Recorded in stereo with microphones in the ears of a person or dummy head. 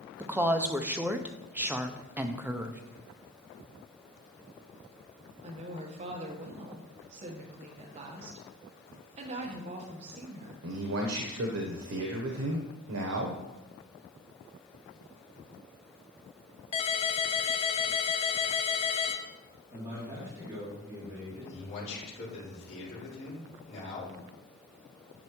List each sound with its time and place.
0.2 s a woman speaking: 10° right (ahead or behind), 0.7 m
5.4 s a woman speaking: 35° right (ahead or behind), 1.2 m
10.6 s a man speaking: 80° right, 1.0 m
16.7 s a ringtone: 35° left (ahead or behind), 0.9 m
19.7 s a man speaking: 15° right (ahead or behind), 3 m
21.4 s a man speaking: 45° left (ahead or behind), 4 m